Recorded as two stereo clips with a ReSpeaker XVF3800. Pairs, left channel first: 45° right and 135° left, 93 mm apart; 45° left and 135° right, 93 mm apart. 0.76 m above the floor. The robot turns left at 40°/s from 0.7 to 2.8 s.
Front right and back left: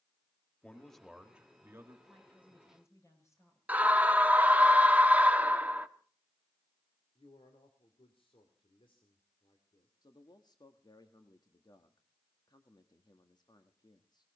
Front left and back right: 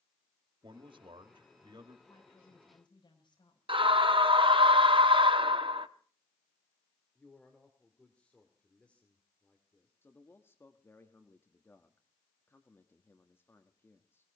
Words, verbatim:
One was large, the other... Cat wasn't telling them to stop. You are an awful good sort to listen like this. So the wolf spoke very humbly to the dog, complimenting him on his fine appearance.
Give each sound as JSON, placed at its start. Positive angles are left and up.
{"t": 0.6, "sound": "a man speaking", "azimuth_deg": -120, "distance_m": 1.7}
{"t": 2.1, "sound": "a woman speaking", "azimuth_deg": 40, "distance_m": 4.5}
{"t": 3.7, "sound": "a scream", "azimuth_deg": -150, "distance_m": 1.1}
{"t": 7.2, "sound": "a man speaking", "azimuth_deg": -30, "distance_m": 2.0}
{"t": 10.0, "sound": "a man speaking", "azimuth_deg": -15, "distance_m": 1.3}